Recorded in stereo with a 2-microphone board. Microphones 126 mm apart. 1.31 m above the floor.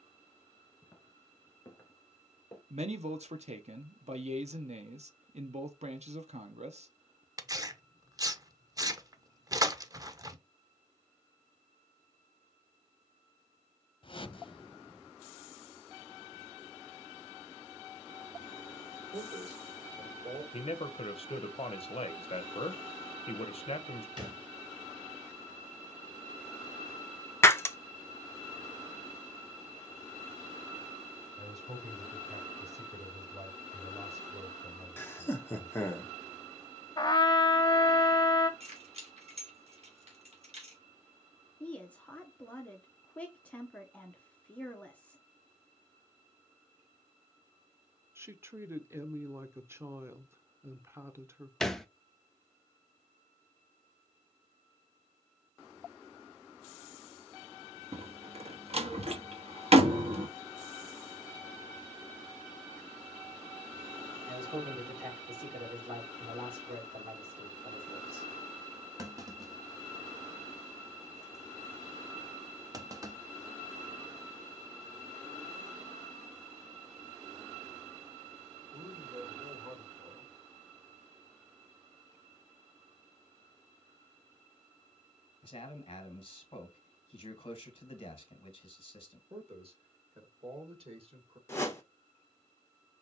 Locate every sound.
0.8 s footsteps: 15° left (ahead or behind), 1.3 m; by 2.6 s 20° left (ahead or behind), 1.9 m
2.7 s a man speaking: 65° right (ahead or behind), 0.8 m
7.4 s tearing paper: 30° right (ahead or behind), 0.6 m
14.0 s a whoosh: 45° left (ahead or behind), 0.5 m
19.1 s a man speaking: 60° right (ahead or behind), 3 m
20.5 s a man speaking: 50° left (ahead or behind), 0.9 m
24.2 s a thud: 40° right (ahead or behind), 2.5 m
27.4 s breaking glass: 20° left (ahead or behind), 0.6 m
31.4 s a man speaking: 65° right (ahead or behind), 4 m
35.0 s laughter: 15° left (ahead or behind), 1.1 m
37.0 s a trumpet: 35° left (ahead or behind), 0.5 m
38.6 s keys jangling: 60° right (ahead or behind), 2.5 m
41.6 s a woman speaking: 10° left (ahead or behind), 0.8 m
48.1 s a woman speaking: 20° right (ahead or behind), 0.6 m
51.6 s a thud: 5° left (ahead or behind), 0.5 m
57.9 s a door slam: 55° right (ahead or behind), 1.0 m
64.3 s a man speaking: 45° right (ahead or behind), 3 m
69.0 s a clunk: 30° right (ahead or behind), 0.7 m
78.7 s a man speaking: 60° right (ahead or behind), 2.5 m
85.4 s a man speaking: 45° left (ahead or behind), 1.5 m
89.3 s a man speaking: 50° right (ahead or behind), 1.8 m
91.5 s a whoosh: 20° left (ahead or behind), 1.1 m